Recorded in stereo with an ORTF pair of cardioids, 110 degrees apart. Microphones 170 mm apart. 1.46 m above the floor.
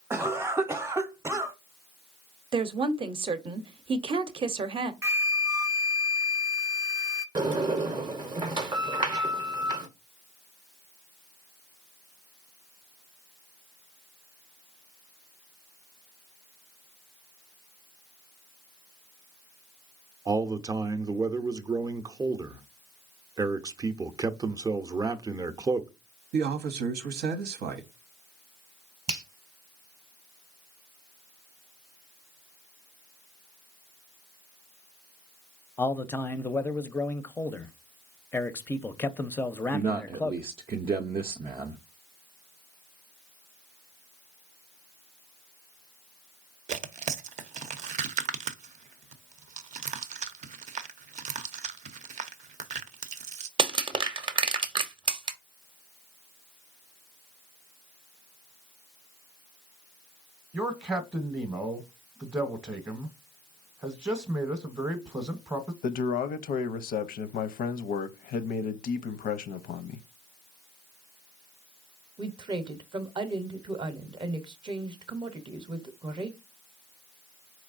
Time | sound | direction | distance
0.1 | a cough | 15° right | 0.9 m
2.5 | a woman speaking | 30° right | 0.7 m
5.0 | a flute | 15° right | 0.5 m
7.3 | a sliding door | 25° right | 0.7 m
20.3 | a man speaking | 20° right | 0.6 m
26.3 | a man speaking | 70° right | 0.8 m
29.1 | a finger snap | 20° right | 0.9 m
35.8 | a man speaking | 10° left | 0.6 m
39.7 | a man speaking | 30° right | 0.5 m
46.7 | tearing paper | 45° right | 0.6 m
53.6 | crushing | 30° right | 0.7 m
60.5 | a man speaking | 10° right | 0.9 m
65.8 | a man speaking | 60° left | 0.7 m
72.2 | a woman speaking | 25° right | 0.8 m